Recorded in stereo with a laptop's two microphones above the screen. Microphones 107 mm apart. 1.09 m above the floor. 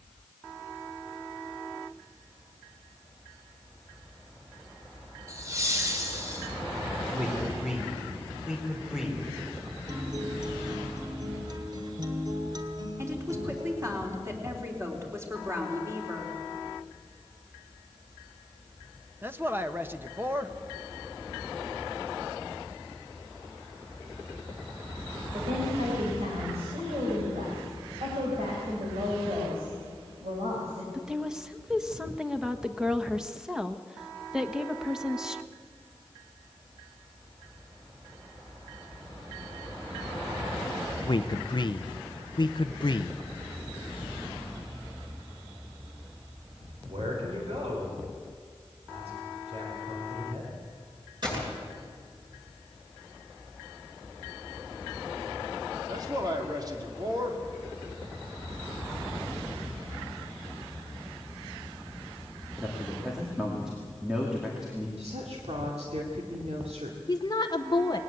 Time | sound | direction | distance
5.3 | laughter | 30° right (ahead or behind) | 3 m
7.1 | a man speaking | 5° right (ahead or behind) | 3.5 m
9.9 | a guitar | 40° right (ahead or behind) | 1.9 m
13.0 | a woman speaking | 25° right (ahead or behind) | 4 m
19.2 | a man speaking | 20° right (ahead or behind) | 1.2 m
25.3 | a woman speaking | 85° right | 4.5 m
30.9 | a woman speaking | 5° right (ahead or behind) | 1.4 m
41.0 | a man speaking | 45° left (ahead or behind) | 0.7 m
46.8 | a man speaking | 70° right (ahead or behind) | 5 m
51.2 | a gunshot | 45° right (ahead or behind) | 9.5 m
55.9 | a man speaking | 35° right (ahead or behind) | 2 m
62.6 | a man speaking | 5° right (ahead or behind) | 2 m
65.0 | a woman speaking | 85° right | 2.5 m
67.1 | a woman speaking | 40° left (ahead or behind) | 0.9 m